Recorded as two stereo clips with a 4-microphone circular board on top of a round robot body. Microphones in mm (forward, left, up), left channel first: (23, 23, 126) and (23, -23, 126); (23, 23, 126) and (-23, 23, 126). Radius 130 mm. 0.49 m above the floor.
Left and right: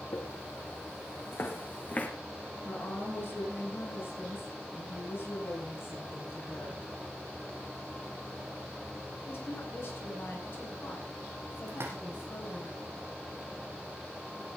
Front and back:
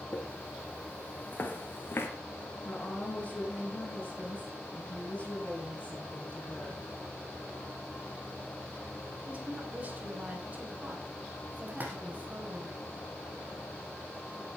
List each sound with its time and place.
0.1 s footsteps: 65° left, 4.5 m; by 2.1 s 35° left, 2.5 m
2.6 s a woman speaking: 55° left, 6.5 m
9.3 s a woman speaking: 125° left, 6.5 m
11.7 s a splash: 125° right, 3.5 m